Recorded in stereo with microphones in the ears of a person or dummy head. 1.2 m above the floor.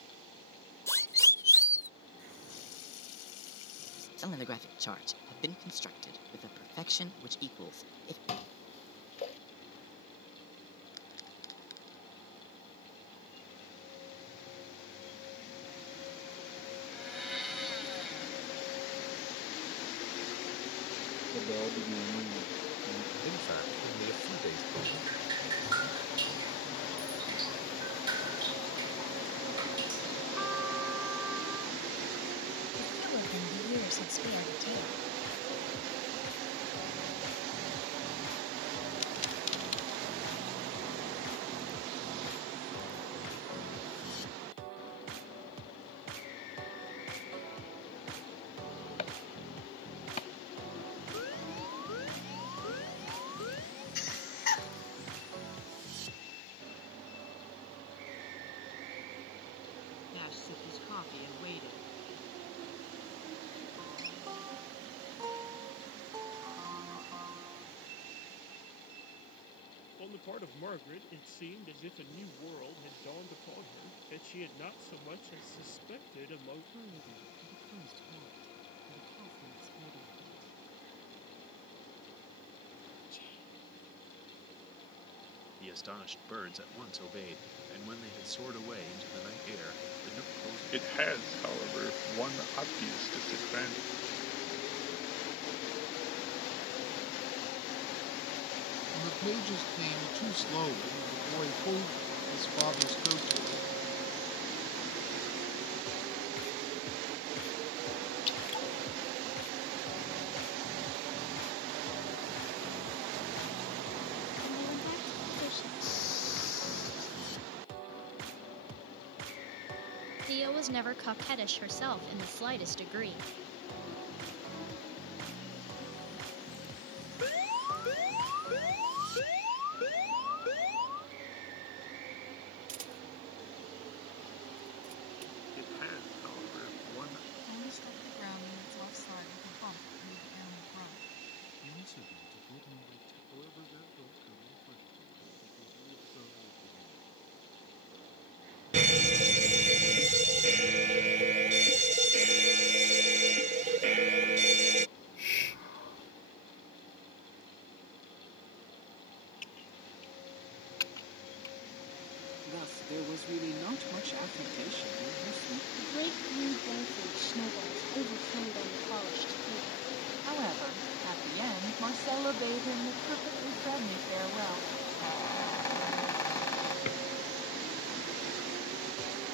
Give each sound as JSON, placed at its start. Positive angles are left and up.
{"t": 0.9, "sound": "a siren", "side_deg": 15}
{"t": 2.2, "sound": "a running tap", "side_deg": 85}
{"t": 4.2, "sound": "a man speaking", "side_deg": 15}
{"t": 8.3, "sound": "dishes clattering", "side_deg": 35}
{"t": 10.9, "sound": "a pop", "side_deg": 20}
{"t": 16.9, "sound": "a blender", "side_deg": 0}
{"t": 21.3, "sound": "a man speaking", "side_deg": 10}
{"t": 23.1, "sound": "a man speaking", "side_deg": 80}
{"t": 24.7, "sound": "dripping", "side_deg": -20}
{"t": 30.4, "sound": "a trumpet", "side_deg": -5}
{"t": 32.8, "sound": "a woman speaking", "side_deg": 85}
{"t": 39.0, "sound": "a pop", "side_deg": 40}
{"t": 49.0, "sound": "chopping", "side_deg": 35}
{"t": 51.1, "sound": "an alarm", "side_deg": 80}
{"t": 54.0, "sound": "breathing", "side_deg": 50}
{"t": 60.1, "sound": "a man speaking", "side_deg": 30}
{"t": 63.8, "sound": "a guitar", "side_deg": -15}
{"t": 70.0, "sound": "a man speaking", "side_deg": 40}
{"t": 76.7, "sound": "a woman speaking", "side_deg": -20}
{"t": 83.1, "sound": "whispering", "side_deg": 45}
{"t": 85.6, "sound": "a man speaking", "side_deg": -5}
{"t": 90.7, "sound": "a man speaking", "side_deg": 5}
{"t": 98.9, "sound": "a man speaking", "side_deg": 25}
{"t": 102.6, "sound": "a pop", "side_deg": -65}
{"t": 108.3, "sound": "dripping", "side_deg": 30}
{"t": 114.4, "sound": "a woman speaking", "side_deg": 65}
{"t": 115.8, "sound": "breaking glass", "side_deg": 75}
{"t": 120.3, "sound": "a woman speaking", "side_deg": -80}
{"t": 127.2, "sound": "an alarm", "side_deg": 70}
{"t": 132.7, "sound": "a camera shutter", "side_deg": -35}
{"t": 135.6, "sound": "a man speaking", "side_deg": 15}
{"t": 137.4, "sound": "a woman speaking", "side_deg": 60}
{"t": 141.6, "sound": "a man speaking", "side_deg": 55}
{"t": 143.3, "sound": "a man speaking", "side_deg": 25}
{"t": 148.7, "sound": "a fire alarm", "side_deg": -30}
{"t": 155.0, "sound": "a hiss", "side_deg": 65}
{"t": 159.4, "sound": "typing on a keyboard", "side_deg": 40}
{"t": 160.8, "sound": "typing on a keyboard", "side_deg": 15}
{"t": 162.4, "sound": "a man speaking", "side_deg": -35}
{"t": 165.8, "sound": "a woman speaking", "side_deg": 15}
{"t": 170.2, "sound": "a woman speaking", "side_deg": -20}
{"t": 175.0, "sound": "a squeak", "side_deg": 15}
{"t": 176.8, "sound": "a drawer", "side_deg": 40}